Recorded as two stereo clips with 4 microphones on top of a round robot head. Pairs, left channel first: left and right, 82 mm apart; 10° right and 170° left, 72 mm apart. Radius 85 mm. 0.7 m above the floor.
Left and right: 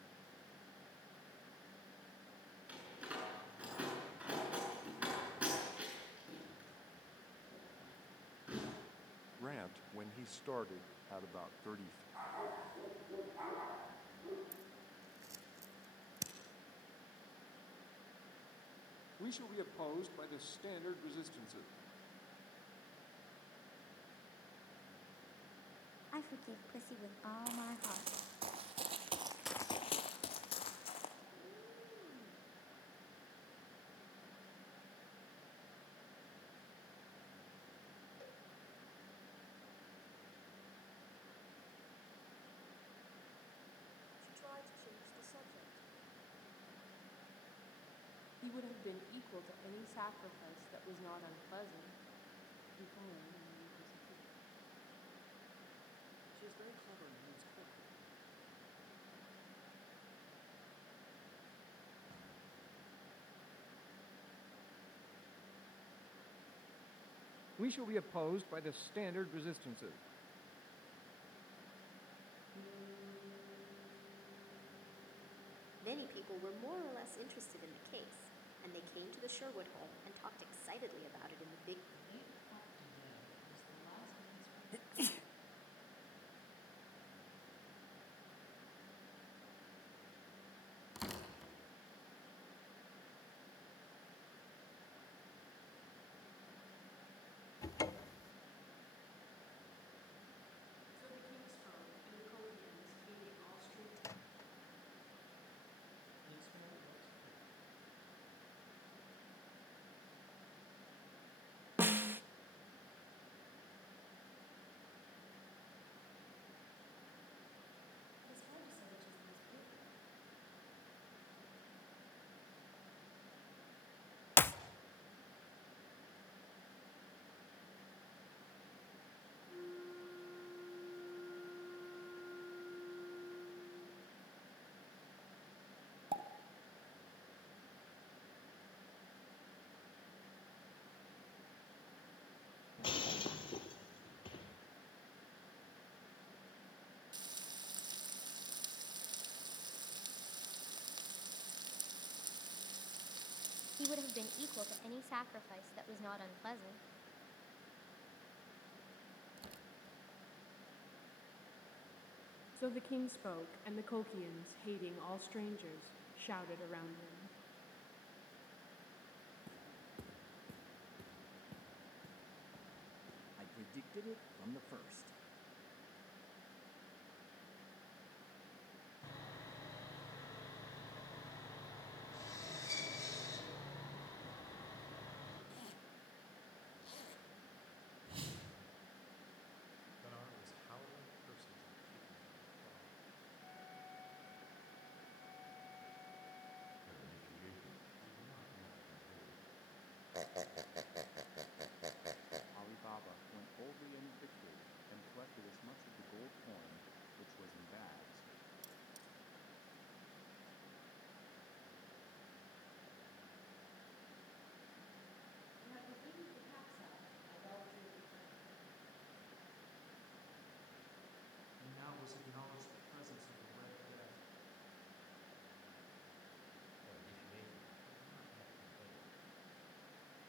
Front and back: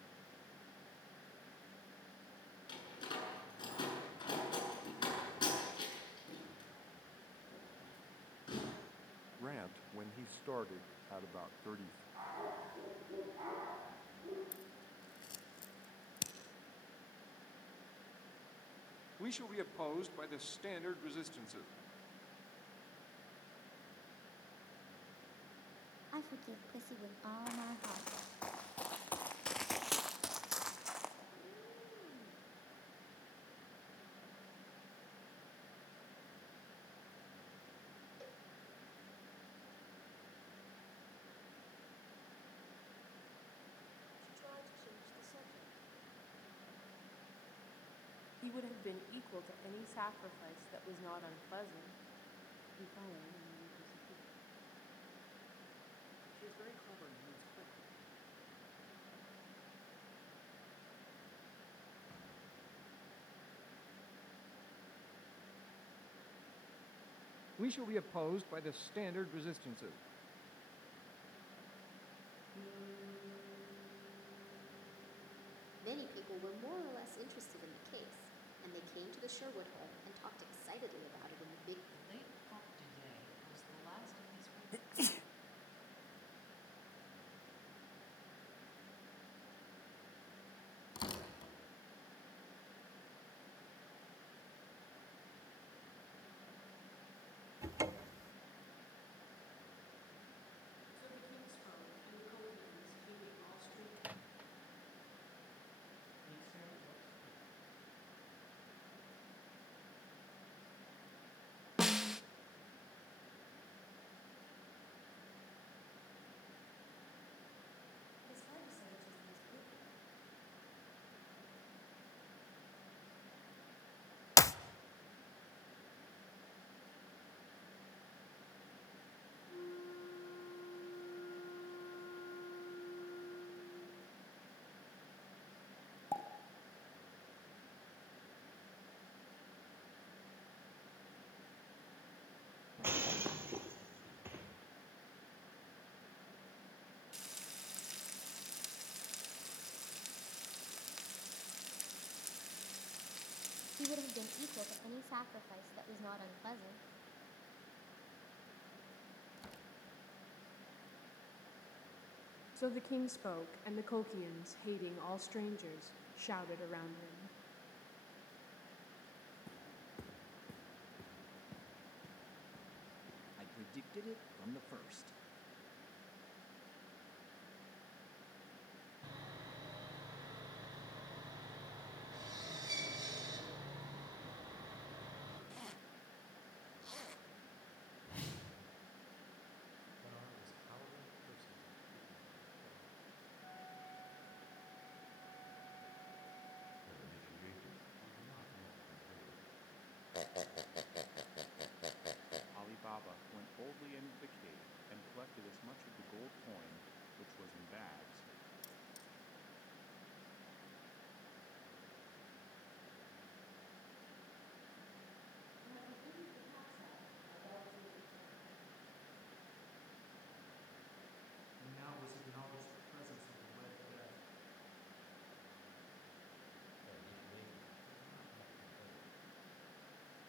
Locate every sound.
2.7 s a door slam: 15° right, 8 m
9.4 s a man speaking: 170° right, 1.2 m
12.1 s a dog barking: 150° right, 8.5 m
14.5 s scissors: 30° right, 1.7 m
19.2 s a man speaking: 70° left, 2.0 m
26.1 s a woman speaking: 145° left, 2 m
27.4 s running footsteps: 90° right, 3 m; by 31.1 s 85° left, 2.5 m
31.3 s a cat meowing: 45° right, 4.5 m
38.2 s a cowbell: 75° left, 3 m
44.2 s a woman speaking: 145° right, 3 m
48.4 s a woman speaking: 40° left, 2 m
52.7 s a woman speaking: 60° left, 1.5 m
56.4 s a man speaking: 80° right, 2.5 m
62.1 s knocking: 85° right, 7 m
67.6 s a man speaking: 140° right, 0.6 m
72.5 s a piano: 100° right, 9 m
75.8 s a woman speaking: 150° right, 2.5 m
81.9 s a woman speaking: 80° left, 5.5 m
84.7 s a sneeze: 35° left, 0.7 m
91.0 s tearing paper: straight ahead, 4 m
97.6 s a cupboard door: 130° left, 0.6 m
101.0 s a woman speaking: straight ahead, 10 m
104.0 s a microwave: 115° left, 0.6 m
106.2 s a man speaking: 85° right, 5 m
111.8 s a snare drum: 115° right, 1.2 m
118.2 s a woman speaking: 65° right, 5.5 m
124.4 s a clap: 30° left, 0.7 m
129.5 s a flute: straight ahead, 1.3 m
136.1 s a pop: 75° right, 2.5 m
142.8 s breaking glass: 110° left, 2 m
147.1 s frying: 105° right, 1.4 m
153.8 s a woman speaking: 175° right, 1.3 m
159.4 s tearing paper: 100° right, 0.9 m
162.6 s a woman speaking: 25° left, 1.2 m
169.5 s footsteps: 55° right, 2.5 m; by 173.3 s 110° right, 5.5 m
173.4 s a man speaking: 115° right, 1.2 m
179.0 s sawing: 145° left, 5 m
185.5 s a zipper: 70° left, 1.9 m
188.1 s a whoosh: 85° right, 4.5 m
190.0 s a man speaking: 175° right, 4 m
193.4 s a flute: 10° left, 8.5 m
196.9 s a man speaking: 15° left, 6 m
200.1 s a squeak: 35° right, 0.9 m
202.5 s a man speaking: 90° left, 1.0 m
208.6 s cutlery clinking: 45° right, 2.5 m
215.6 s a woman speaking: 175° left, 10 m
221.6 s a man speaking: 130° right, 6.5 m
226.9 s a man speaking: 5° right, 5 m